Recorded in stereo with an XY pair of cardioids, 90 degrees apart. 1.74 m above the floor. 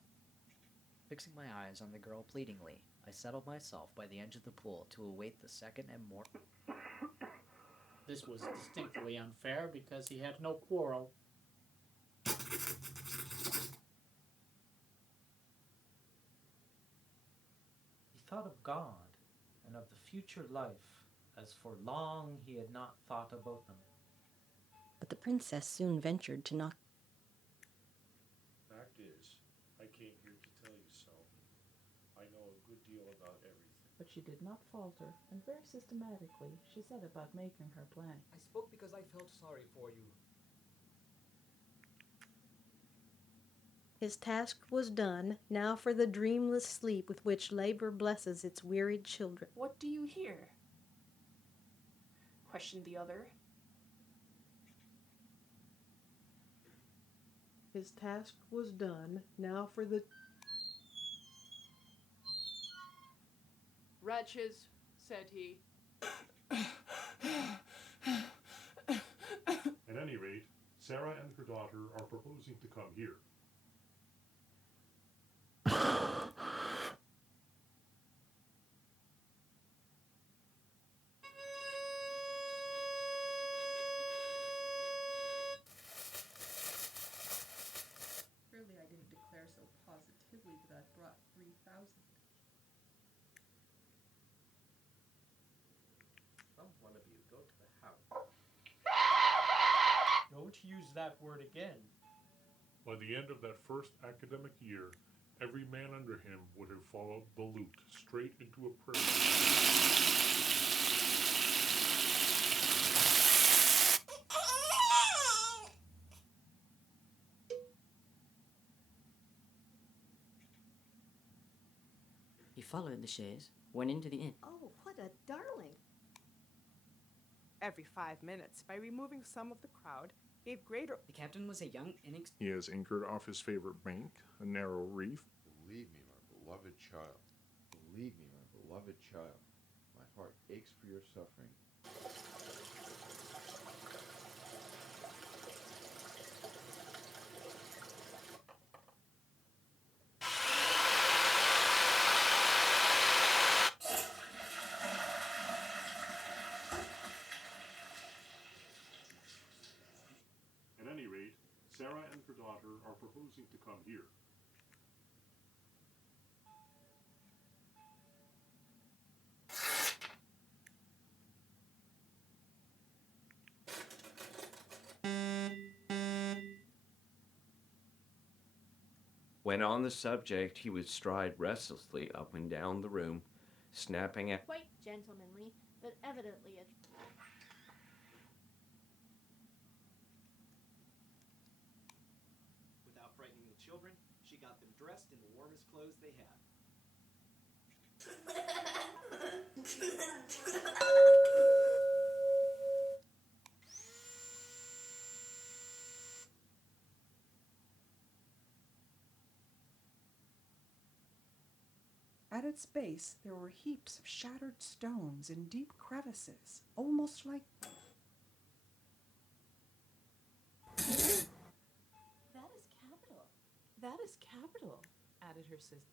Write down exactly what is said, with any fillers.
Fixing my eyes on the girl pleadingly, I settled myself by the edge of the pool to await the second and more... This was distinctly unfair because he had no quarrel. He thought of God and of the future life, as for long he had not thought about them. But the princess soon ventured to knock. Fact is, I came here to tell you so. I know a good deal about everything. But she did not falter, and very systematically she set about making her plan. I spoke because I felt sorry for you. His task was done. Now for the dreamless sleep with which labor blesses its wearied children. What do you hear? Questioned the other. His task was done. Now for the... Wretches, said he. At any rate, Sarah and her daughter are proposing to come here. Surely I didn't declare so positively that I'd brought three thousand. One of you, go to the house. Don't use that word again. By the end of that first academic year, every man under him would have followed the lute straight into a prison. He followed the chaise, went into the inn. Oh, what a darling. Every five minutes, by removing some of the crowd, gave greater... The captain was a young, inex... He has anchored off his favorite bank, a narrow reef. Believe me, my beloved child. Believe me, my beloved child. My heart aches for your suffering. Sarah and her daughter are proposing to come here. When on the subject, he would stride restlessly up and down the room, snapping at... Quite gentlemanly, but evidently a... Without frightening the children, she got them dressed in the warmest clothes they had. At its base, there were heaps of shattered stones in deep crevices, almost like... That is capital. That is capital, added her sister.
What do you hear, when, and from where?
1.1 s a man speaking: straight ahead, 1.1 m
6.3 s a cough: 35° right, 2.0 m
8.1 s a man speaking: 50° right, 2 m
10.1 s a pop: 20° right, 1.2 m
12.2 s writing: 10° right, 2.5 m
18.1 s a man speaking: 35° right, 1.8 m
25.0 s a woman speaking: 45° right, 0.5 m
28.7 s a man speaking: 65° right, 2.5 m
34.0 s a woman speaking: 40° right, 1.4 m
38.3 s a man speaking: 45° left, 1.3 m
44.0 s a woman speaking: 40° left, 0.6 m
49.6 s a woman speaking: 20° right, 2.0 m
57.7 s a woman speaking: 65° left, 0.8 m
60.1 s a squeak: 55° right, 2 m
64.0 s a woman speaking: 60° left, 1.2 m
66.0 s breathing: 55° left, 1.0 m
69.9 s a man speaking: 65° right, 2 m
75.7 s breathing: 10° right, 0.6 m
81.2 s a violin: 35° right, 1.8 m
85.7 s tearing paper: 15° left, 1.5 m
88.5 s a woman speaking: 25° right, 3.5 m
96.6 s a man speaking: 60° right, 3 m
98.1 s a scream: 45° right, 3 m
100.3 s a woman speaking: 25° right, 3 m
102.8 s a man speaking: 60° right, 1.7 m
108.9 s frying: 50° right, 0.5 m
114.1 s a baby crying: 35° right, 2.5 m
117.5 s a cowbell: 60° right, 0.6 m
122.6 s a man speaking: 50° left, 0.9 m
124.4 s a woman speaking: 70° left, 1.1 m
127.6 s a woman speaking: 15° left, 0.6 m
131.1 s a man speaking: 30° right, 1.6 m
132.4 s a man speaking: 25° left, 0.7 m
135.4 s a man speaking: 15° right, 1.7 m
137.7 s a man speaking: 70° right, 0.8 m
141.8 s dripping: 50° right, 1.9 m
148.5 s a running tap: 20° right, 2.5 m
150.2 s a drill: 20° left, 0.6 m
153.8 s a toilet flushing: 30° right, 3 m
160.8 s a man speaking: 55° right, 3 m
169.5 s tearing paper: 5° left, 1.4 m
173.7 s a drawer: 55° right, 2.5 m
175.0 s an alarm: 65° right, 1.0 m
179.4 s a man speaking: 40° left, 0.9 m
184.5 s a woman speaking: 15° left, 1.0 m
186.8 s a squeak: 60° right, 2 m
192.8 s a man speaking: 60° right, 3 m
198.0 s laughter: 25° right, 0.7 m
200.8 s a chime: 30° right, 1.7 m
203.6 s sawing: 5° right, 1.0 m
212.3 s a woman speaking: 15° right, 1.5 m
217.6 s a microwave: 55° left, 1.0 m
220.7 s a zipper: straight ahead, 0.8 m
222.3 s a woman speaking: 45° right, 3.5 m
223.8 s a woman speaking: 40° right, 1.4 m